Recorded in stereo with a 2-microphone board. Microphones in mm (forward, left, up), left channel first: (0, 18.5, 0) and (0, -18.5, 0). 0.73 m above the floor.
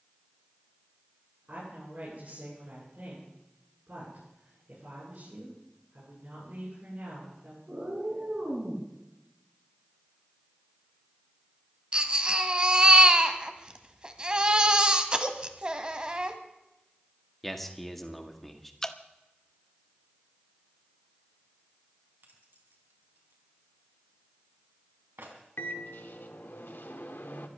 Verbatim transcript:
I've no right to say what I think, but if I was you, I would not leave her now without warning her. Yes, he is in love with me.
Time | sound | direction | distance
1.5 | a woman speaking | 45° right (ahead or behind) | 9 m
7.7 | a cat meowing | 45° right (ahead or behind) | 6 m
11.9 | a baby crying | 25° right (ahead or behind) | 1.4 m
17.4 | a man speaking | 5° left (ahead or behind) | 1.7 m
18.8 | dripping | 15° left (ahead or behind) | 0.8 m
22.2 | keys jangling | 90° right | 3.5 m
25.6 | a microwave | 75° left (ahead or behind) | 1.6 m